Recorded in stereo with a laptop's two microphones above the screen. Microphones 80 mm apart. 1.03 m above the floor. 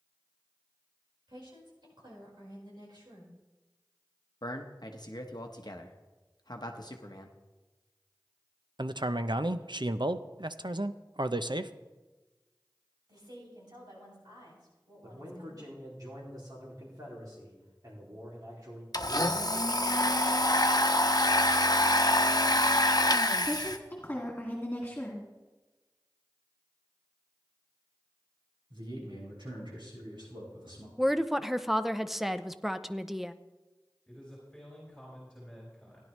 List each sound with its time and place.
1.3 s a woman speaking: 80° right, 4.5 m; by 3.4 s 65° right (ahead or behind), 4.5 m
4.4 s a man speaking: 60° left (ahead or behind), 0.8 m
8.8 s a man speaking: 70° right (ahead or behind), 0.5 m
13.1 s a woman speaking: 65° right (ahead or behind), 6.5 m
15.0 s a man speaking: 50° right (ahead or behind), 2.5 m
18.9 s a blender: 55° left (ahead or behind), 0.7 m
23.4 s a woman speaking: 20° left (ahead or behind), 2 m
28.7 s a man speaking: 80° right, 6.5 m
31.0 s a woman speaking: 5° right (ahead or behind), 0.6 m
34.1 s a man speaking: 5° right (ahead or behind), 4.5 m